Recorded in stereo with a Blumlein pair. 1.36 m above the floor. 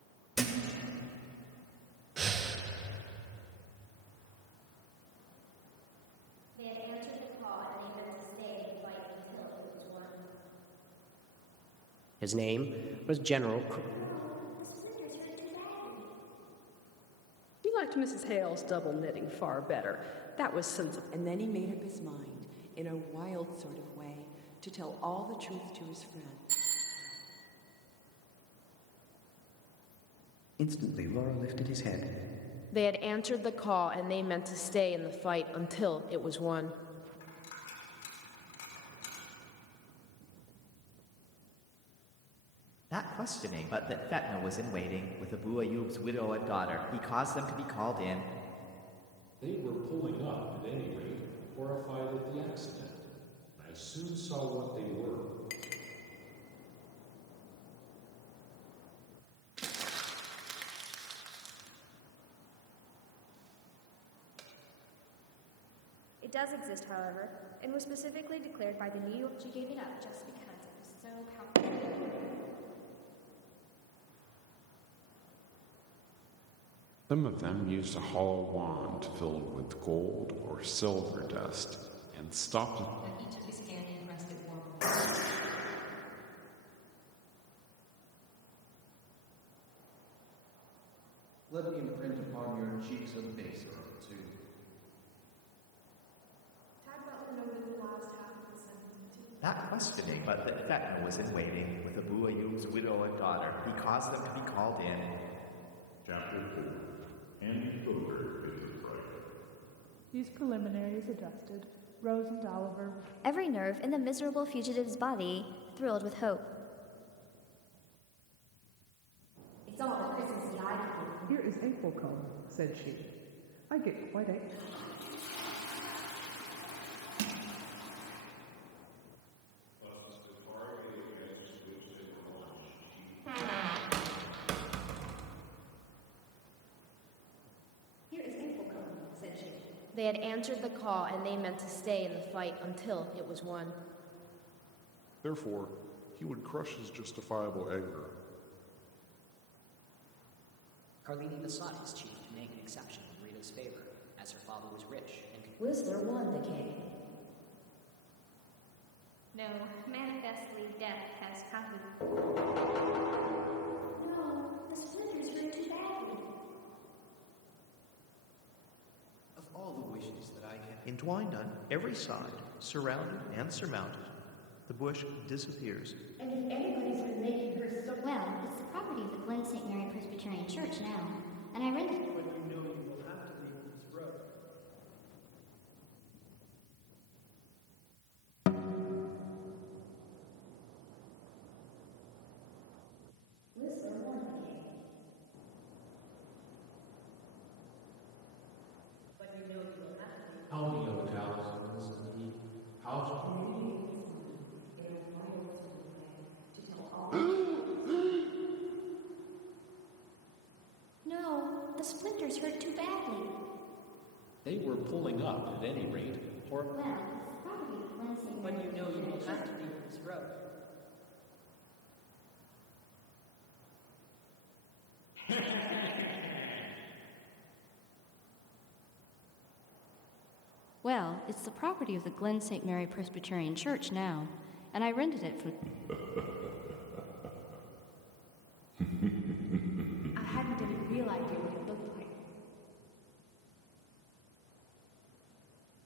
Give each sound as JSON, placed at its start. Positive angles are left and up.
{"t": 0.4, "sound": "a thud", "azimuth_deg": 0, "distance_m": 2.5}
{"t": 2.2, "sound": "breathing", "azimuth_deg": -20, "distance_m": 1.6}
{"t": 6.5, "sound": "a woman speaking", "azimuth_deg": -65, "distance_m": 3.5}
{"t": 12.2, "sound": "a man speaking", "azimuth_deg": -10, "distance_m": 0.9}
{"t": 13.9, "sound": "a woman speaking", "azimuth_deg": 65, "distance_m": 3.5}
{"t": 17.6, "sound": "a woman speaking", "azimuth_deg": 35, "distance_m": 0.8}
{"t": 21.1, "sound": "a woman speaking", "azimuth_deg": -5, "distance_m": 1.6}
{"t": 26.5, "sound": "a bicycle bell", "azimuth_deg": -45, "distance_m": 3.5}
{"t": 30.6, "sound": "a man speaking", "azimuth_deg": 45, "distance_m": 1.3}
{"t": 32.7, "sound": "a woman speaking", "azimuth_deg": 25, "distance_m": 0.6}
{"t": 37.2, "sound": "a dropped coin", "azimuth_deg": 55, "distance_m": 2.0}
{"t": 42.9, "sound": "a man speaking", "azimuth_deg": 5, "distance_m": 1.1}
{"t": 49.4, "sound": "a man speaking", "azimuth_deg": -15, "distance_m": 4.5}
{"t": 55.5, "sound": "a clink", "azimuth_deg": 40, "distance_m": 1.2}
{"t": 59.6, "sound": "crumpling", "azimuth_deg": -20, "distance_m": 2.0}
{"t": 66.2, "sound": "a woman speaking", "azimuth_deg": -55, "distance_m": 0.8}
{"t": 69.4, "sound": "a woman speaking", "azimuth_deg": 30, "distance_m": 2.5}
{"t": 71.5, "sound": "hammering", "azimuth_deg": -65, "distance_m": 1.0}
{"t": 77.1, "sound": "a man speaking", "azimuth_deg": -30, "distance_m": 0.9}
{"t": 83.0, "sound": "a woman speaking", "azimuth_deg": 30, "distance_m": 6.5}
{"t": 84.8, "sound": "a gunshot", "azimuth_deg": 45, "distance_m": 4.0}
{"t": 91.5, "sound": "a man speaking", "azimuth_deg": -30, "distance_m": 2.5}
{"t": 96.8, "sound": "a woman speaking", "azimuth_deg": -50, "distance_m": 4.0}
{"t": 99.4, "sound": "a man speaking", "azimuth_deg": 60, "distance_m": 1.1}
{"t": 106.0, "sound": "a man speaking", "azimuth_deg": 60, "distance_m": 1.5}
{"t": 110.1, "sound": "a woman speaking", "azimuth_deg": -35, "distance_m": 0.7}
{"t": 113.2, "sound": "a woman speaking", "azimuth_deg": 20, "distance_m": 0.6}
{"t": 119.7, "sound": "a woman speaking", "azimuth_deg": -35, "distance_m": 3.5}
{"t": 121.3, "sound": "a woman speaking", "azimuth_deg": -60, "distance_m": 0.6}
{"t": 124.5, "sound": "a toilet flushing", "azimuth_deg": 45, "distance_m": 6.5}
{"t": 127.2, "sound": "crushing", "azimuth_deg": -55, "distance_m": 1.3}
{"t": 129.8, "sound": "a man speaking", "azimuth_deg": 65, "distance_m": 6.5}
{"t": 133.3, "sound": "a squeak", "azimuth_deg": -30, "distance_m": 0.9}
{"t": 138.1, "sound": "a woman speaking", "azimuth_deg": 15, "distance_m": 3.5}
{"t": 139.9, "sound": "a woman speaking", "azimuth_deg": -20, "distance_m": 1.1}
{"t": 145.2, "sound": "a man speaking", "azimuth_deg": 5, "distance_m": 0.9}
{"t": 151.1, "sound": "a man speaking", "azimuth_deg": -40, "distance_m": 1.7}
{"t": 155.6, "sound": "a woman speaking", "azimuth_deg": 15, "distance_m": 6.0}
{"t": 159.3, "sound": "a woman speaking", "azimuth_deg": -55, "distance_m": 1.7}
{"t": 162.0, "sound": "knocking", "azimuth_deg": 30, "distance_m": 6.0}
{"t": 164.0, "sound": "a woman speaking", "azimuth_deg": 60, "distance_m": 3.5}
{"t": 169.4, "sound": "a man speaking", "azimuth_deg": 30, "distance_m": 2.5}
{"t": 170.8, "sound": "a man speaking", "azimuth_deg": 40, "distance_m": 1.0}
{"t": 176.2, "sound": "a woman speaking", "azimuth_deg": 25, "distance_m": 6.5}
{"t": 178.0, "sound": "a woman speaking", "azimuth_deg": 15, "distance_m": 2.0}
{"t": 182.1, "sound": "a woman speaking", "azimuth_deg": 50, "distance_m": 2.5}
{"t": 188.5, "sound": "a guitar", "azimuth_deg": 40, "distance_m": 1.0}
{"t": 193.6, "sound": "a woman speaking", "azimuth_deg": -60, "distance_m": 3.0}
{"t": 199.2, "sound": "a woman speaking", "azimuth_deg": -60, "distance_m": 4.0}
{"t": 200.5, "sound": "a man speaking", "azimuth_deg": 5, "distance_m": 6.0}
{"t": 203.2, "sound": "a woman speaking", "azimuth_deg": -70, "distance_m": 5.0}
{"t": 207.1, "sound": "breathing", "azimuth_deg": -25, "distance_m": 1.2}
{"t": 211.1, "sound": "a woman speaking", "azimuth_deg": -35, "distance_m": 2.0}
{"t": 214.4, "sound": "a man speaking", "azimuth_deg": 35, "distance_m": 1.9}
{"t": 216.7, "sound": "a woman speaking", "azimuth_deg": 25, "distance_m": 3.0}
{"t": 218.4, "sound": "a woman speaking", "azimuth_deg": 0, "distance_m": 3.0}
{"t": 225.2, "sound": "laughter", "azimuth_deg": 65, "distance_m": 1.0}
{"t": 230.8, "sound": "a woman speaking", "azimuth_deg": 20, "distance_m": 0.6}
{"t": 235.6, "sound": "laughter", "azimuth_deg": -15, "distance_m": 1.8}
{"t": 240.2, "sound": "a woman speaking", "azimuth_deg": 40, "distance_m": 2.5}